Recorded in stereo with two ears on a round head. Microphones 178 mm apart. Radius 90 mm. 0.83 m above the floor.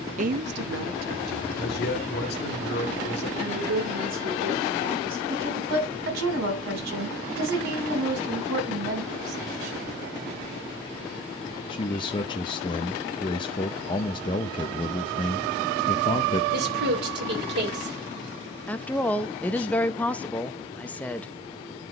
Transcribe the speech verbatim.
Aims developed it. Azure was Android was it? Android was video calls. Okay, but a general question. Does it give you most important benefits? She was such a slim, graceful, almost delicate little thing. The thought that This proved to be the case. After all, it is very possible, I said.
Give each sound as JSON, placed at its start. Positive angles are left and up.
{"t": 0.2, "sound": "a woman speaking", "side_deg": -35, "distance_m": 0.5}
{"t": 1.6, "sound": "a man speaking", "side_deg": 50, "distance_m": 1.6}
{"t": 3.4, "sound": "a woman speaking", "side_deg": -70, "distance_m": 3.0}
{"t": 5.3, "sound": "a woman speaking", "side_deg": -70, "distance_m": 5.5}
{"t": 11.7, "sound": "a man speaking", "side_deg": 25, "distance_m": 0.6}
{"t": 16.5, "sound": "a woman speaking", "side_deg": -60, "distance_m": 3.0}
{"t": 18.7, "sound": "a woman speaking", "side_deg": 10, "distance_m": 0.5}